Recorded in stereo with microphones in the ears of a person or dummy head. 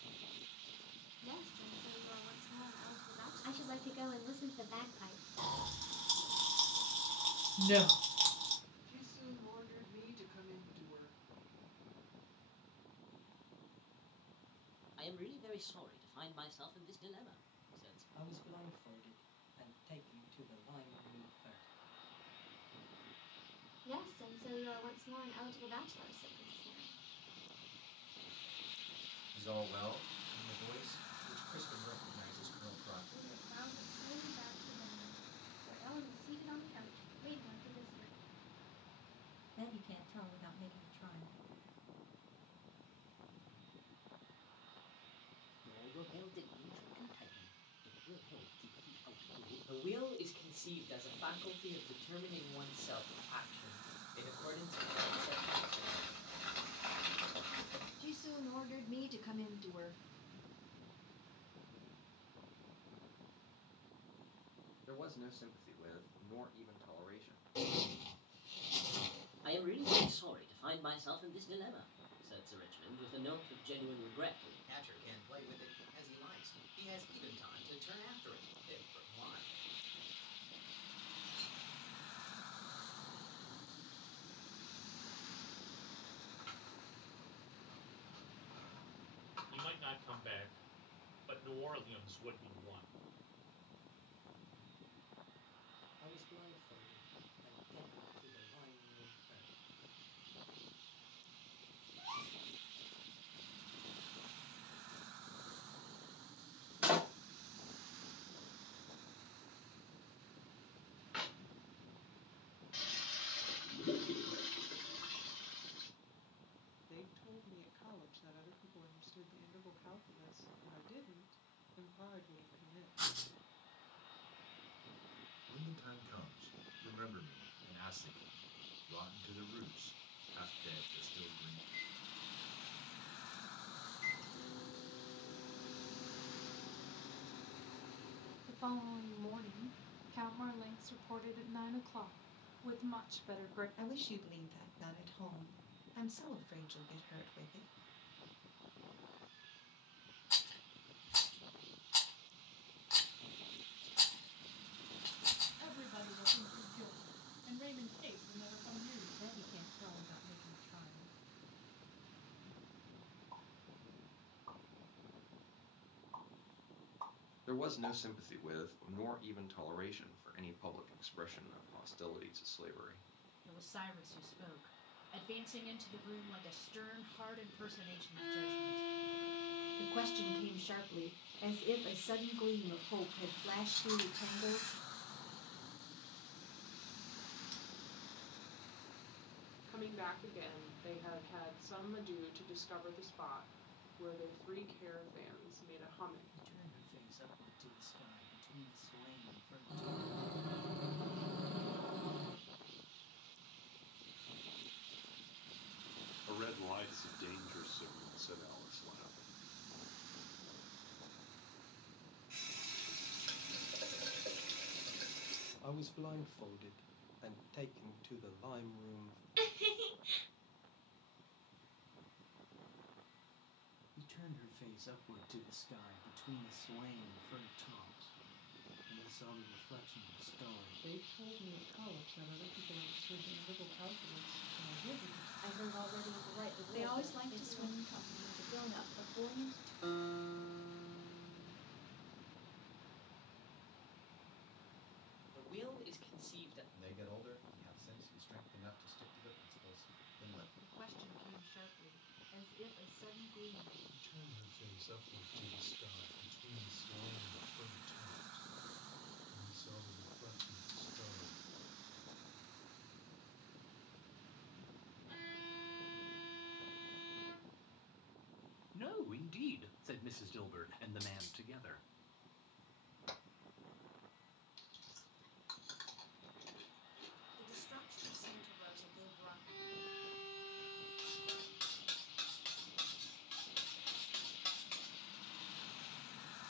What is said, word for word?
Yes, Jen, so uh, what's more, how's the I should like to go and listen to the bagpipes. No. She soon ordered me to come into work. I am really very sorry to find myself in this dilemma, he said. I was blindfolded and taken to the lime green hut. Yes, and so you are once more an eligible bachelor, said Princess Mary. Is all well? In the voice which Crispin recognized as Colonel Proctor. The crowd was slowly back to the dining room, where Ellen was seated on the couch, waiting on her visitor. That you can't tell without making a try. Draw your belt an inch or two tighter. It will help to keep out the wind. The will is conceived as a faculty of determining oneself to action in accordance with set principles. She soon ordered me to come into work. There was no sympathy with, nor even toleration. I am really very sorry to find myself in this dilemma, said Sir Richmond, with a note of genuine regret. Hatcher can play with it as he likes. He has even time to turn after it, if required. He might not come back, but New Orleans would be won. I was blindfolded and taken to the lime green hut. They told me at college that other people understood the integral calculus, and I didn't, and pride would have come in. When the time comes, remember me and ask the king, rotten to the roots, half dead but still green. The following morning, Count Marlanx reported at nine o'clock with much better grip. I wish you'd leave that gun at home. I'm so afraid you'll get hurt with it. Everybody will think you're guilty, and Raymond Case will never come near you. That you can't tell without making a try. There was no sympathy with, nor even toleration for any public expression of hostility to slavery. It was Cyrus who spoke, advancing into the room like a stern, hard impersonation of judgment. The question came sharply, as if a sudden gleam of hope had flashed through the tangled... Coming back again, they had had some ado to discover the spot where their three caravans made a humming. He turned her face upward to the sky between the swaying fir trees. A red light is a danger signal, said Alice, laughing. I was blindfolded and taken to the lime room. He turned her face upward to the sky between the swaying fir tops, and he saw the reflection of a star. They told me at college that other people understood the integral calculus, and I didn't. I heard already on the right. The they always liked to swing in company with a grown-up, a buoyant... The will is conceived at... When they get older, and have sense and strength enough to stick to their principles, then let them. The question came sharply, as if a sudden gleam of... He turned her face upward to the sky between the swaying fir tops, and he saw the reflection of a star. No, indeed, said Missus Dilbert and the man together. The destruction of Santa Rosa gave rise...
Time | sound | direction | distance
1.2 | a woman speaking | 65° right (ahead or behind) | 0.5 m
3.4 | a woman speaking | 5° right (ahead or behind) | 0.6 m
5.4 | a pop | 45° right (ahead or behind) | 0.6 m
7.6 | a woman speaking | 40° right (ahead or behind) | 1.2 m
8.9 | a woman speaking | 45° right (ahead or behind) | 0.8 m
15.0 | a man speaking | centre (ahead or behind) | 0.5 m
18.1 | a man speaking | 50° left (ahead or behind) | 1.0 m
23.9 | a woman speaking | 5° left (ahead or behind) | 1.0 m
29.3 | a man speaking | 30° right (ahead or behind) | 1.2 m
33.1 | a woman speaking | 15° right (ahead or behind) | 1.2 m
39.6 | a woman speaking | 60° left (ahead or behind) | 0.9 m
45.6 | a man speaking | 35° left (ahead or behind) | 0.6 m
49.7 | a man speaking | 40° left (ahead or behind) | 0.8 m
54.7 | crumpling | 10° right (ahead or behind) | 0.8 m
58.0 | a woman speaking | 25° left (ahead or behind) | 0.6 m
64.9 | a man speaking | 45° left (ahead or behind) | 0.6 m
67.5 | a zipper | 20° left (ahead or behind) | 1.0 m
69.4 | a man speaking | 35° right (ahead or behind) | 0.6 m
74.7 | a man speaking | 15° right (ahead or behind) | 1.1 m
81.2 | a clink | 45° left (ahead or behind) | 0.9 m
86.4 | scissors | 35° right (ahead or behind) | 0.8 m
89.5 | a man speaking | 30° right (ahead or behind) | 1.0 m
96.0 | a man speaking | 35° right (ahead or behind) | 0.8 m
102.0 | a gasp | 35° right (ahead or behind) | 0.8 m
106.8 | a door slam | 10° right (ahead or behind) | 0.6 m
111.1 | a clap | 5° right (ahead or behind) | 0.6 m
112.7 | a toilet flushing | 50° left (ahead or behind) | 0.9 m
116.9 | a woman speaking | 20° left (ahead or behind) | 0.9 m
123.0 | writing | 25° right (ahead or behind) | 1.6 m
125.5 | a man speaking | 70° right (ahead or behind) | 0.6 m
131.7 | a microwave | 80° left | 0.5 m
138.5 | a woman speaking | 15° right (ahead or behind) | 0.5 m
143.8 | a woman speaking | 40° left (ahead or behind) | 0.9 m
150.3 | a rattle | 20° left (ahead or behind) | 0.7 m
155.6 | a woman speaking | 35° right (ahead or behind) | 1.3 m
159.2 | a woman speaking | 35° right (ahead or behind) | 1.2 m
163.3 | a pop | 35° right (ahead or behind) | 1.0 m
167.5 | a man speaking | 40° left (ahead or behind) | 0.6 m
173.5 | a woman speaking | centre (ahead or behind) | 0.7 m
178.2 | a violin | 75° left (ahead or behind) | 0.6 m
179.8 | a woman speaking | 70° left (ahead or behind) | 0.6 m
183.7 | a camera shutter | 65° left (ahead or behind) | 0.9 m
187.5 | a bell | 5° left (ahead or behind) | 1.3 m
189.7 | a woman speaking | 15° left (ahead or behind) | 1.0 m
196.3 | a man speaking | 70° left (ahead or behind) | 0.9 m
199.7 | breathing | 40° right (ahead or behind) | 0.6 m
206.3 | a man speaking | 55° left (ahead or behind) | 0.6 m
212.3 | a running tap | 55° right (ahead or behind) | 0.9 m
215.6 | a man speaking | 25° left (ahead or behind) | 0.5 m
219.4 | a giggle | 50° right (ahead or behind) | 0.6 m
224.0 | a man speaking | 60° left (ahead or behind) | 0.5 m
230.8 | a woman speaking | 30° right (ahead or behind) | 0.7 m
235.4 | a woman speaking | 15° right (ahead or behind) | 1.0 m
236.7 | a woman speaking | 60° left (ahead or behind) | 0.8 m
239.8 | a guitar | 35° right (ahead or behind) | 1.4 m
245.3 | a man speaking | 5° left (ahead or behind) | 1.0 m
246.7 | a man speaking | 10° right (ahead or behind) | 1.1 m
250.6 | a woman speaking | 10° left (ahead or behind) | 0.7 m
253.9 | a man speaking | 30° right (ahead or behind) | 1.1 m
260.4 | a splash | 50° right (ahead or behind) | 0.7 m
265.1 | a violin | 10° right (ahead or behind) | 0.7 m
268.7 | a man speaking | 50° left (ahead or behind) | 0.6 m
271.0 | a dropped coin | 25° left (ahead or behind) | 1.6 m
273.1 | hammering | 35° left (ahead or behind) | 1.5 m
274.6 | chewing | 20° left (ahead or behind) | 1.2 m
277.4 | a woman speaking | 55° right (ahead or behind) | 0.8 m
279.4 | a violin | 45° right (ahead or behind) | 0.9 m
281.0 | cutlery clinking | 10° left (ahead or behind) | 1.0 m